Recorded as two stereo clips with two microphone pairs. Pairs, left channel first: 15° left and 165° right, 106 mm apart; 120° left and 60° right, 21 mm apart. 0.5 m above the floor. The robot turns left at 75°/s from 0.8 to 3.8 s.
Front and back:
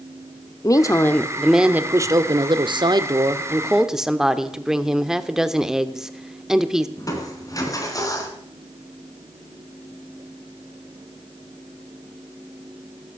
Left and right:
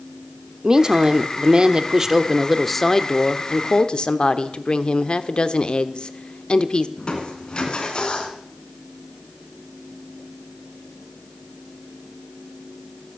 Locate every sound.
0.6 s a woman speaking: 25° right, 1.0 m; by 6.9 s 110° left, 1.0 m
7.0 s crushing: 75° left, 3 m